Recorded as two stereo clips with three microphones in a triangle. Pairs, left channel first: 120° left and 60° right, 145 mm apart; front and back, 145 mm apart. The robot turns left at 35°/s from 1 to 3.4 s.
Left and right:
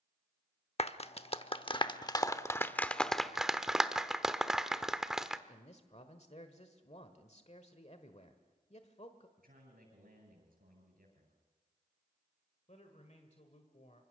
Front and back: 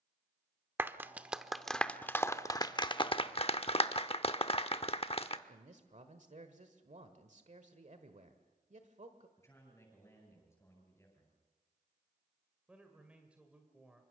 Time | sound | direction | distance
0.8 | a clap | 110° left | 0.8 m
5.5 | a man speaking | 155° left | 1.4 m
9.4 | a man speaking | 70° right | 9 m
12.7 | a man speaking | 100° left | 2 m